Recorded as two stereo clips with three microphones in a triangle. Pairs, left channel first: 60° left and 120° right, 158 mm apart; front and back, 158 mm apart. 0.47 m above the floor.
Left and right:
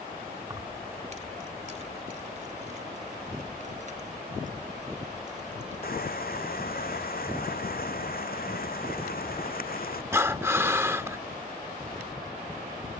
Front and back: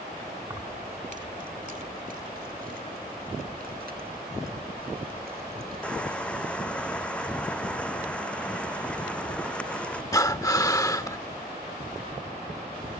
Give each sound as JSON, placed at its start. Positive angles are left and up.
{"t": 0.4, "sound": "keys jangling", "azimuth_deg": -130}
{"t": 5.8, "sound": "crushing", "azimuth_deg": 85}
{"t": 10.1, "sound": "breathing", "azimuth_deg": -55}